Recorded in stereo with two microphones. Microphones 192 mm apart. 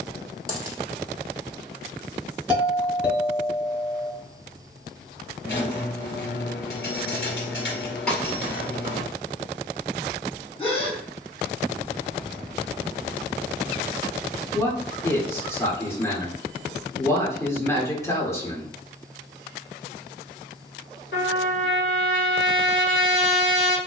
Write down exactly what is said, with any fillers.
What is Saki's manner? What is magic talisman?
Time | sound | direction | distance
0.5 | a dropped coin | 25° left (ahead or behind) | 1.4 m
2.5 | a doorbell | 5° right (ahead or behind) | 1.5 m
5.4 | a squeak | 75° left (ahead or behind) | 1.3 m
8.1 | a snare drum | 5° left (ahead or behind) | 1.1 m
10.6 | a gasp | 30° left (ahead or behind) | 1.5 m
14.5 | a man speaking | 15° left (ahead or behind) | 1.3 m
21.1 | a trumpet | 75° left (ahead or behind) | 1.3 m